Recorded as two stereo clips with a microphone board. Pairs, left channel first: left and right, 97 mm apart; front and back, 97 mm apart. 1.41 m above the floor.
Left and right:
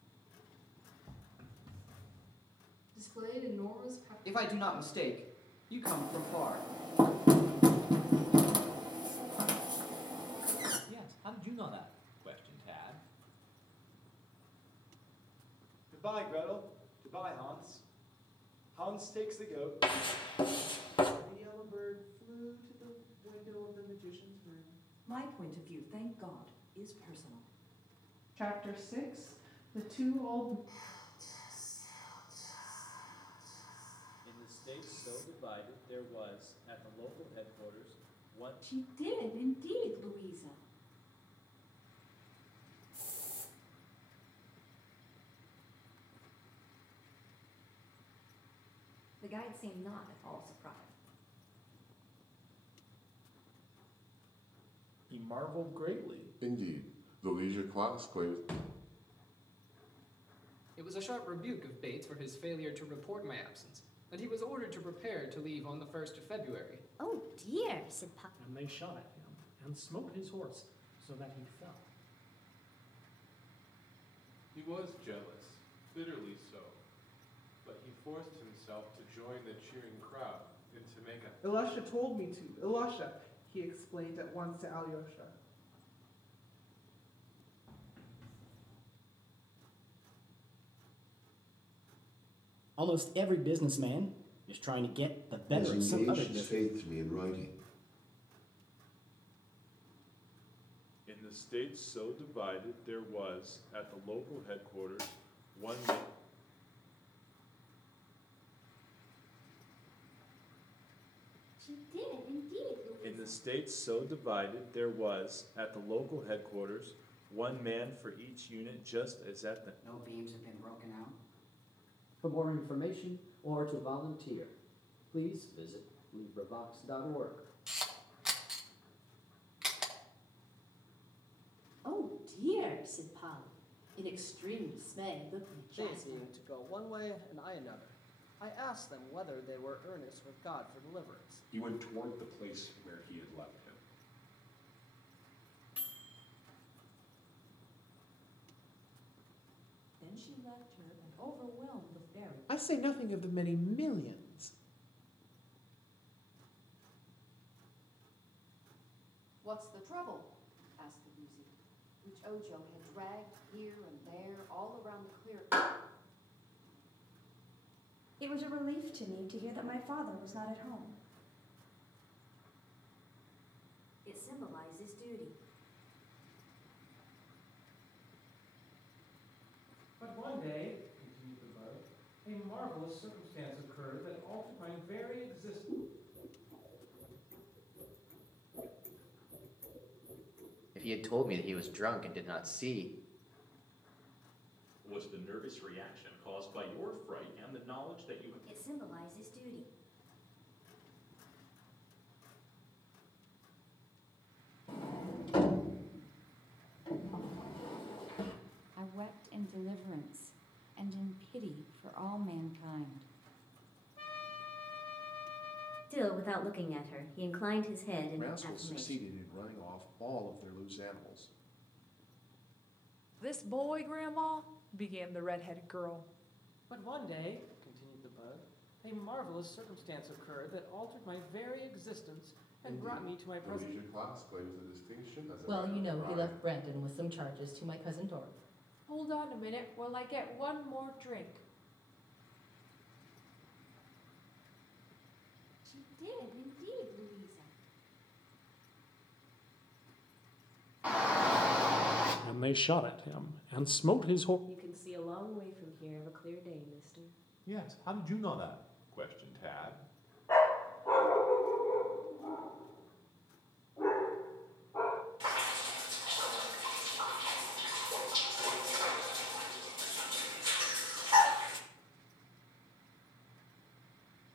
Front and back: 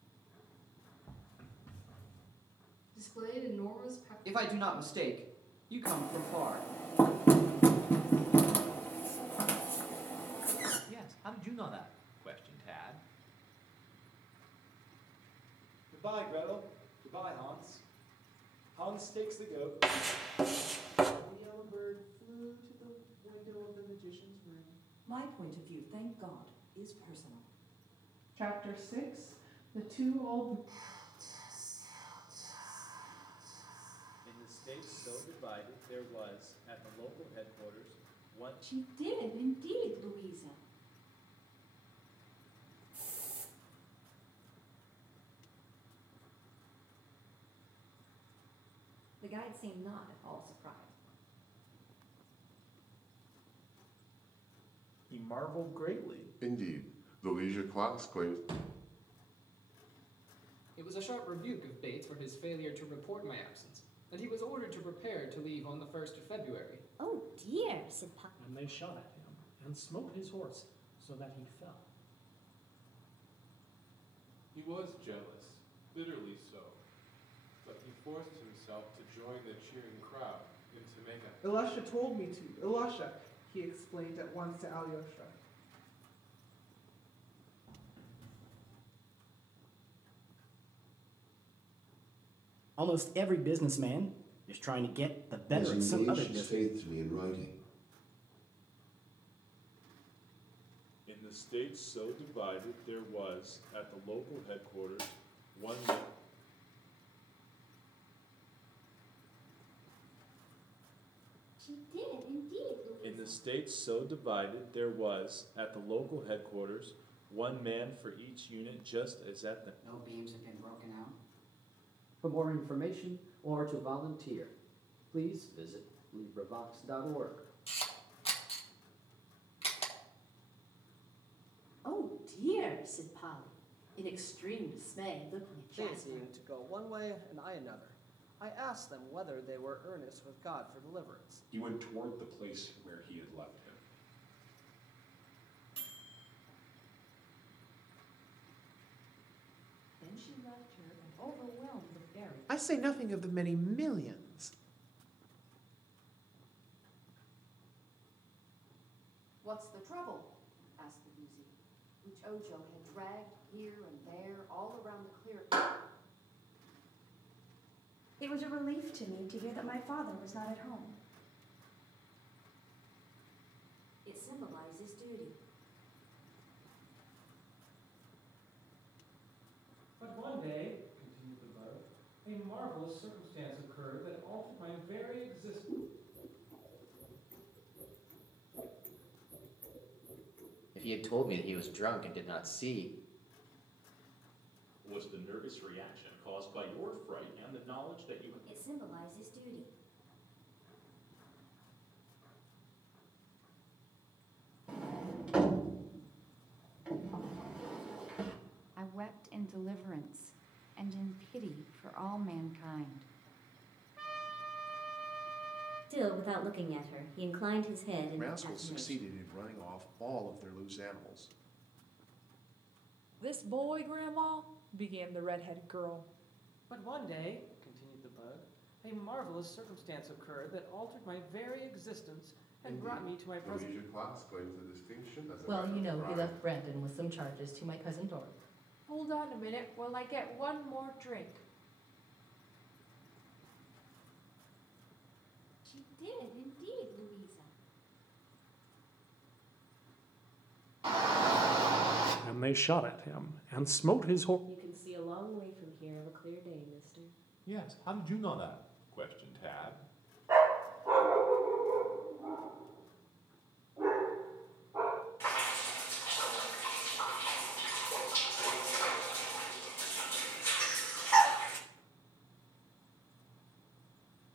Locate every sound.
1.1 s footsteps: 65° right, 3.5 m; by 2.3 s 50° right, 3 m
3.0 s a woman speaking: 45° right, 3.5 m
4.2 s a man speaking: 135° left, 1.7 m
5.8 s knocking: 65° right, 1.0 m
10.9 s a man speaking: 95° right, 0.9 m
15.9 s a man speaking: 165° right, 2.5 m
19.8 s writing: 90° left, 1.1 m
21.2 s a woman speaking: 155° right, 5 m
25.1 s a woman speaking: 165° right, 4 m
28.4 s a woman speaking: 170° right, 2 m
30.7 s whispering: 135° left, 0.8 m
34.2 s a man speaking: 60° left, 1.7 m
38.6 s a woman speaking: 150° left, 2.5 m
42.9 s a hiss: 105° right, 2.5 m
49.2 s a woman speaking: 165° left, 0.9 m
55.1 s a man speaking: 55° right, 1.3 m
56.4 s a man speaking: 80° right, 1.0 m
58.5 s a thud: 170° left, 5.5 m
60.8 s a man speaking: straight ahead, 1.8 m
67.0 s a woman speaking: straight behind, 0.8 m
68.4 s a man speaking: 15° right, 1.7 m
74.5 s a man speaking: 170° right, 3.5 m
81.4 s a woman speaking: 40° left, 1.4 m
87.7 s footsteps: 175° right, 5.5 m; by 88.8 s straight behind, 6 m
92.8 s a man speaking: 115° right, 0.8 m
95.5 s a man speaking: 170° left, 4.5 m
101.1 s a man speaking: 15° left, 0.8 m
105.0 s chopping: 30° left, 1.1 m
111.6 s a woman speaking: 150° right, 5 m
113.0 s a man speaking: 150° right, 0.8 m
119.8 s a man speaking: 150° left, 3 m
122.2 s a man speaking: 125° left, 0.8 m
127.7 s a camera shutter: 5° right, 1.4 m
131.8 s a woman speaking: 55° right, 3 m
135.8 s a man speaking: 130° left, 0.7 m
141.5 s a man speaking: 140° left, 2 m
145.8 s a microwave: 15° right, 2 m
150.0 s a woman speaking: 55° right, 3.5 m
152.5 s a woman speaking: 90° left, 0.7 m
159.4 s a woman speaking: 125° right, 3 m
165.5 s a clap: 160° right, 5 m
168.2 s a woman speaking: 60° right, 2 m
174.1 s a woman speaking: 160° left, 3.5 m
180.0 s a man speaking: 155° left, 3.5 m
185.7 s scissors: 55° right, 1.4 m
190.8 s a man speaking: 10° right, 1.1 m
194.8 s a man speaking: 170° right, 4 m
198.5 s a woman speaking: 175° left, 3 m
204.7 s a sliding door: 105° left, 1.8 m
208.8 s a woman speaking: 100° right, 0.8 m
214.0 s a trumpet: 95° left, 1.0 m
215.9 s a woman speaking: 160° left, 1.3 m
218.2 s a man speaking: 85° left, 1.0 m
223.2 s a woman speaking: 175° left, 0.6 m
226.7 s a man speaking: 50° left, 1.1 m
232.7 s a man speaking: 60° right, 3 m
235.5 s a woman speaking: 120° right, 1.4 m
238.9 s a woman speaking: 55° left, 1.5 m
245.7 s a woman speaking: 35° right, 1.5 m
250.8 s a shout: 165° right, 3 m
252.2 s a man speaking: 60° left, 0.5 m
254.5 s a woman speaking: 175° right, 0.7 m
257.5 s a man speaking: 40° left, 1.1 m
260.3 s a dog barking: 135° left, 1.2 m
265.2 s dripping: 65° right, 3 m
270.6 s breathing: 75° right, 2.5 m